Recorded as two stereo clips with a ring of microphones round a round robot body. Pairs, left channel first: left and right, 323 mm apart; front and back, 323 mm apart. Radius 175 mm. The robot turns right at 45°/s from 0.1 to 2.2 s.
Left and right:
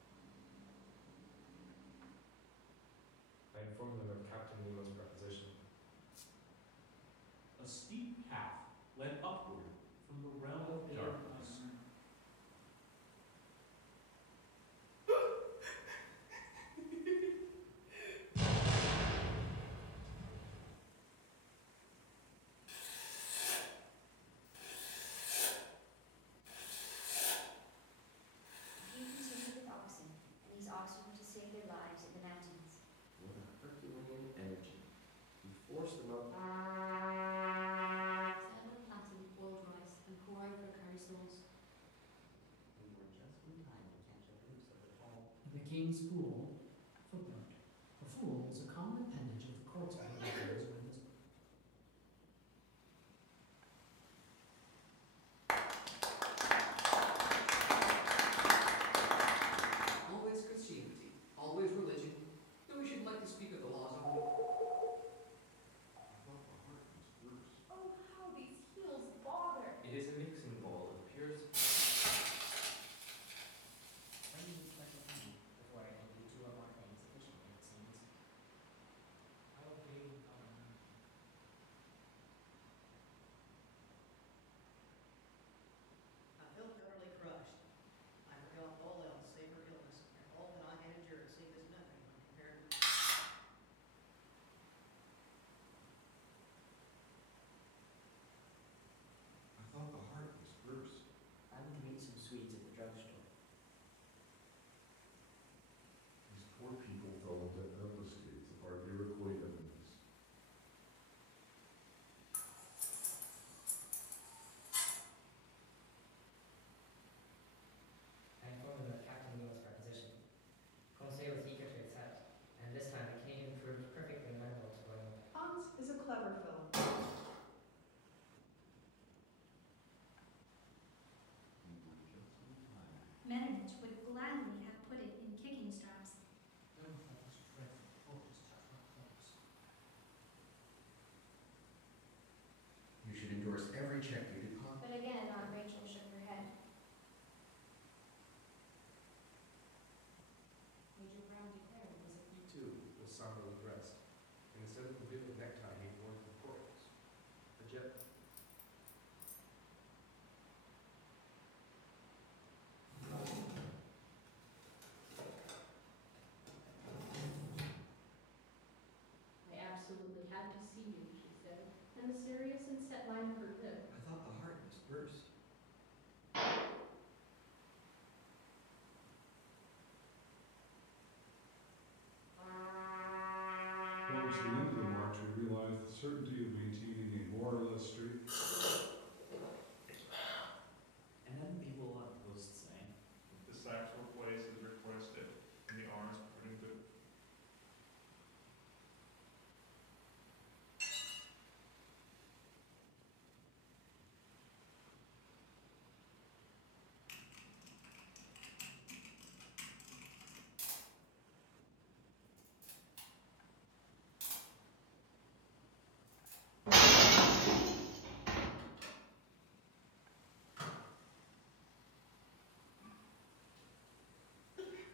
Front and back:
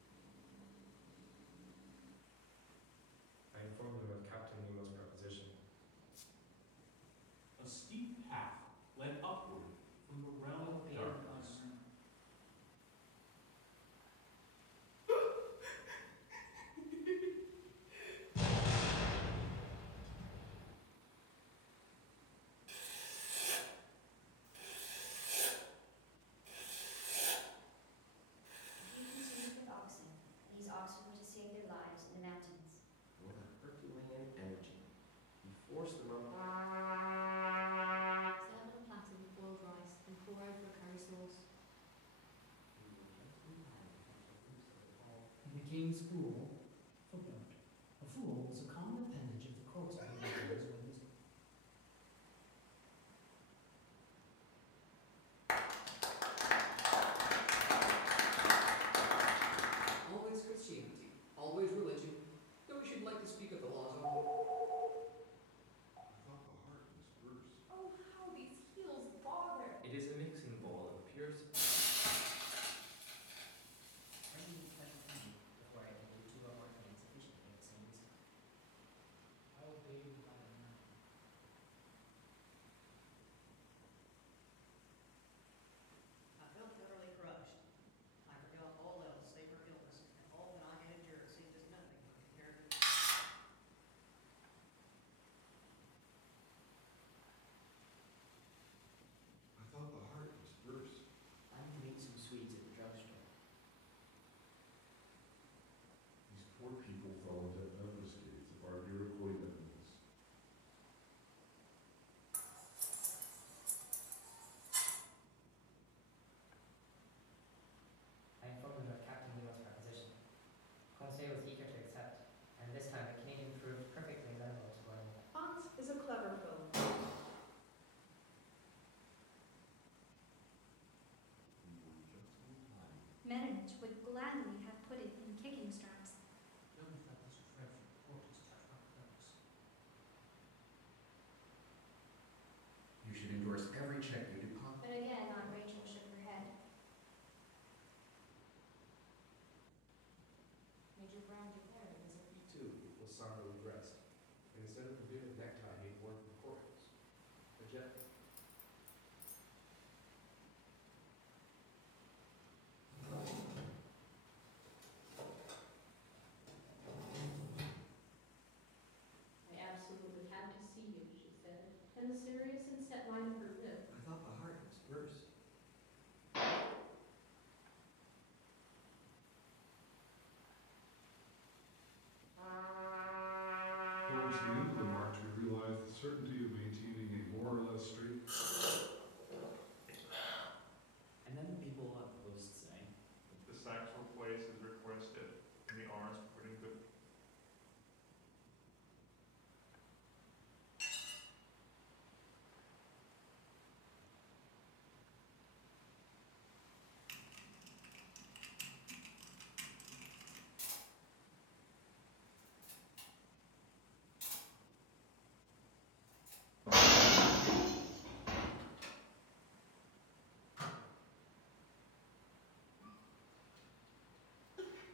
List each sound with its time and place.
3.5 s a man speaking: 165° right, 1.0 m
6.1 s a squeak: 40° left, 0.6 m
7.6 s a man speaking: 120° right, 1.1 m
10.6 s a man speaking: 155° right, 0.8 m
15.1 s a giggle: 55° right, 2.0 m
18.4 s an explosion: 20° right, 0.9 m
22.7 s writing: 115° left, 0.5 m
28.8 s a woman speaking: 30° right, 1.2 m
33.2 s a man speaking: 10° right, 1.4 m
36.3 s a trumpet: 115° left, 1.3 m
38.4 s a woman speaking: 105° left, 0.8 m
42.8 s a man speaking: 50° right, 1.8 m
45.4 s a man speaking: 65° right, 1.5 m
50.0 s a sneeze: 60° right, 1.7 m
55.5 s a clap: straight ahead, 0.5 m
60.0 s a man speaking: 125° left, 1.4 m
64.0 s a phone ringing: 125° right, 1.0 m
66.1 s a man speaking: 155° right, 0.8 m
67.7 s a woman speaking: 160° right, 0.7 m
69.8 s a man speaking: 135° left, 0.9 m
71.5 s frying: 70° right, 1.7 m
74.2 s a man speaking: 175° right, 1.1 m
79.5 s a man speaking: 80° right, 1.9 m
86.4 s a man speaking: 50° left, 1.0 m
92.7 s a camera shutter: 145° right, 0.7 m
99.6 s a man speaking: 85° right, 1.0 m
101.5 s a man speaking: 155° right, 0.8 m
106.3 s a man speaking: 35° right, 1.6 m
112.3 s scissors: 125° left, 0.8 m
118.4 s a man speaking: 110° left, 1.3 m
125.3 s a woman speaking: 90° left, 1.3 m
126.7 s breaking glass: 75° right, 1.3 m
131.6 s a man speaking: 110° left, 1.2 m
133.2 s a woman speaking: 90° left, 0.9 m
136.8 s a woman speaking: 155° left, 1.2 m
143.0 s a man speaking: 145° left, 1.7 m
144.8 s a woman speaking: 20° left, 1.4 m
151.0 s a woman speaking: 125° left, 0.9 m
152.3 s a man speaking: 70° right, 1.2 m
158.0 s keys jangling: 55° left, 0.6 m
162.9 s a drawer: 100° right, 1.1 m
169.4 s a woman speaking: 50° right, 0.8 m
173.9 s a man speaking: 80° right, 1.6 m
176.3 s a gunshot: 40° right, 1.5 m
182.4 s a trumpet: 135° left, 0.9 m
184.1 s a man speaking: 30° right, 1.5 m
188.3 s a gasp: 80° left, 1.6 m
191.2 s a man speaking: 100° left, 0.8 m
193.5 s a man speaking: 100° right, 0.8 m
195.7 s a pop: 30° left, 0.6 m
200.8 s dishes clattering: 10° right, 0.9 m
207.1 s typing on a keyboard: 130° left, 0.5 m
210.6 s a camera shutter: 90° right, 1.8 m
216.7 s breaking glass: 100° right, 0.6 m
218.6 s a microwave: 75° right, 1.5 m
222.8 s a cough: 70° left, 0.9 m